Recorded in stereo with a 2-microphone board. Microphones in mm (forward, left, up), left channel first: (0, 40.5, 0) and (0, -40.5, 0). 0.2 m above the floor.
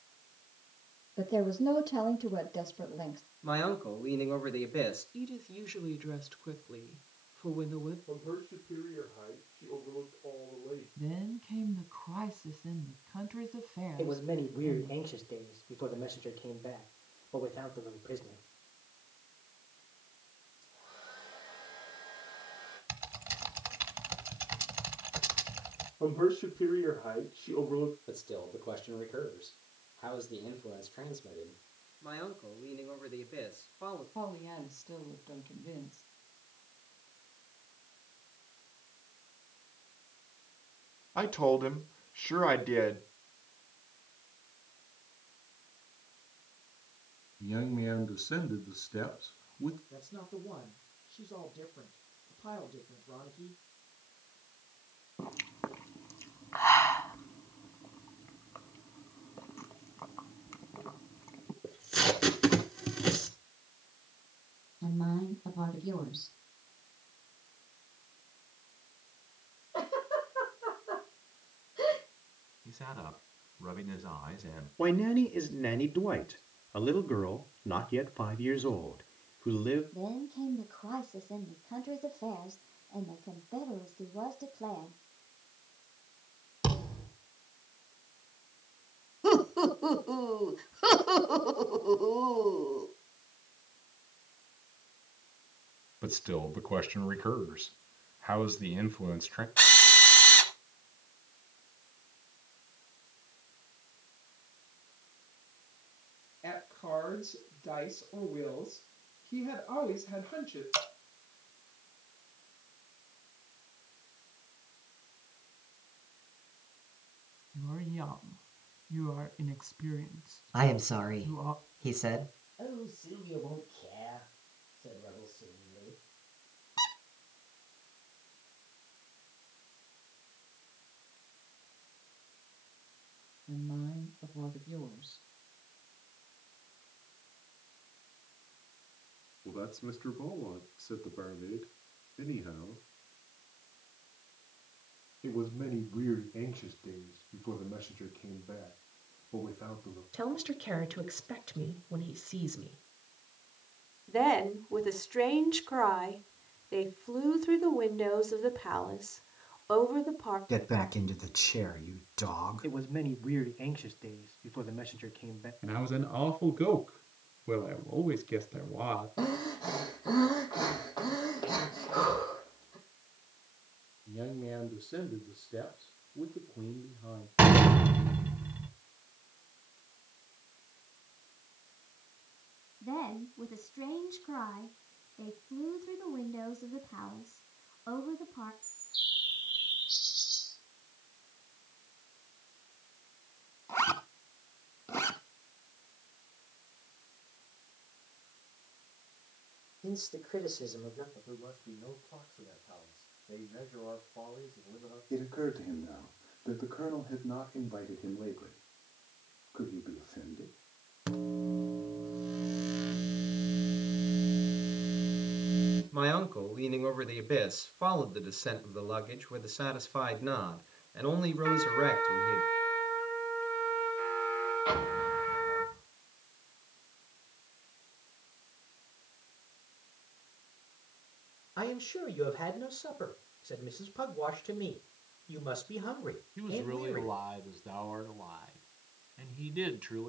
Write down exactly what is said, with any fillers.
But there was no telling to what desperate lengths. My uncle, leaning over the abyss. Edith usually dressed quickly, for when the whip... From her superior height, she overlooked all the lake. Then came the crisis in the country's affairs. It was many weary, anxious days before the messenger came back, but without the little prisoner. From her superior height, she overlooked... But still, the question recurs. How is the influence transmitted? My uncle, leaning over the abyss, followed... Pollyanna still looked unconvinced. I told him. Sure I did. The young man descended the steps with... That's not the one. She's all different. A pile different, Ronicky. And mine a part of yours. He sat up, rubbing his eyes, and... Why, Nanny is Nanny Dwight, a little girl, not yet five years old, who lived... Then came the crisis in the country's affairs, and the Confederacy was declared. But still, the question recurs. How is the influence... Tra- At cards, dice, or wheels, he had always had hunches. You are young. You are inexperienced. I am sorry, are... he said. Oh, Sylvia won't care, said Rebel serenely. And mine a part of yours. Well, that's Mister Beaumont, said the barmaid. Anyhow, it was many weary, anxious days before the messenger came back, but without the... Tell Mister Carrot to expect me when he sees me. Then, with a strange cry, they flew through the windows of the palace, over the park... Get back into the chair, you dog. It was many weary, anxious days before the messenger came back. And I was an awful goke. Well, I've always guessed I was. The young man descended the steps with the queen behind. Then, with a strange cry, they flew through the windows of the palace, over the park. Hence the criticism of that, but there must be no clocks in that palace. They measure our follies and limit us. It occurred to him now that the colonel had not invited him lately. Could he be offended? My uncle, leaning over the abyss, followed the descent of the luggage with a satisfied nod, and only rose erect when he had... I am sure you have had no supper, said Missus Pugwash to me. You must be hungry. He was really weary. Alive as thou art alive, and he did truly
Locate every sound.
1.2 s a woman speaking: 50° left (ahead or behind), 3.5 m
3.4 s a man speaking: 30° left (ahead or behind), 2.5 m
5.1 s a woman speaking: 5° left (ahead or behind), 1.9 m
8.1 s a man speaking: 65° left (ahead or behind), 6 m
11.0 s a woman speaking: 10° right (ahead or behind), 1.8 m
14.0 s a man speaking: 45° left (ahead or behind), 5.5 m
20.6 s a hair dryer: 75° left (ahead or behind), 8 m
22.9 s typing on a keyboard: 30° right (ahead or behind), 1.0 m
26.0 s a man speaking: 65° left (ahead or behind), 5.5 m
28.1 s a man speaking: 65° left (ahead or behind), 5 m
32.0 s a man speaking: 25° left (ahead or behind), 3 m
34.1 s a woman speaking: 40° left (ahead or behind), 5 m
41.1 s a man speaking: 15° left (ahead or behind), 1.7 m
47.4 s a man speaking: 45° left (ahead or behind), 2.0 m
49.9 s a man speaking: 75° left (ahead or behind), 8 m
55.2 s a pop: 35° left (ahead or behind), 0.8 m
61.6 s tape being pulled: 5° left (ahead or behind), 2 m
64.8 s a woman speaking: 75° left (ahead or behind), 7 m
69.7 s a giggle: 70° left (ahead or behind), 7 m
72.7 s a man speaking: 5° right (ahead or behind), 1.7 m
74.8 s a man speaking: 20° left (ahead or behind), 1.2 m
79.9 s a woman speaking: 60° left (ahead or behind), 6.5 m
86.6 s a thud: 80° left, 3 m
89.2 s laughter: 10° right (ahead or behind), 1.1 m
96.0 s a man speaking: 25° right (ahead or behind), 1.1 m
99.6 s a drill: 20° left (ahead or behind), 1.5 m
106.4 s a woman speaking: 40° left (ahead or behind), 5 m
110.7 s dripping: 35° right (ahead or behind), 0.8 m
117.5 s a woman speaking: 10° right (ahead or behind), 1.7 m
120.5 s a man speaking: 15° right (ahead or behind), 1.8 m
122.6 s a man speaking: 70° left (ahead or behind), 4.5 m
126.8 s a squeak: 60° left (ahead or behind), 0.9 m
133.5 s a woman speaking: 50° left (ahead or behind), 3 m
139.4 s a man speaking: 50° left (ahead or behind), 2 m
145.2 s a man speaking: 35° left (ahead or behind), 5 m
150.1 s a woman speaking: 10° right (ahead or behind), 2.5 m
154.1 s a woman speaking: 5° left (ahead or behind), 1.3 m
160.5 s a man speaking: 45° left (ahead or behind), 1.5 m
162.6 s a man speaking: 20° left (ahead or behind), 1.1 m
165.6 s a man speaking: 15° right (ahead or behind), 2.5 m
169.2 s breathing: 65° left (ahead or behind), 5.5 m
174.1 s a man speaking: 15° left (ahead or behind), 2.5 m
177.4 s a door slam: 25° right (ahead or behind), 0.9 m
182.8 s a woman speaking: 45° left (ahead or behind), 2.0 m
188.6 s a bird: 65° left (ahead or behind), 7 m
193.7 s a zipper: 35° left (ahead or behind), 1.1 m
199.8 s a man speaking: 65° left (ahead or behind), 8 m
201.1 s a man speaking: 70° left (ahead or behind), 10 m
205.1 s a man speaking: 55° left (ahead or behind), 7.5 m
211.1 s a microwave: 10° right (ahead or behind), 2.0 m
215.9 s a man speaking: 10° right (ahead or behind), 2.0 m
221.4 s a trumpet: 25° left (ahead or behind), 2.5 m
224.7 s an explosion: 85° left, 8.5 m
231.6 s a man speaking: 65° left (ahead or behind), 3 m
236.4 s a man speaking: 15° right (ahead or behind), 1.0 m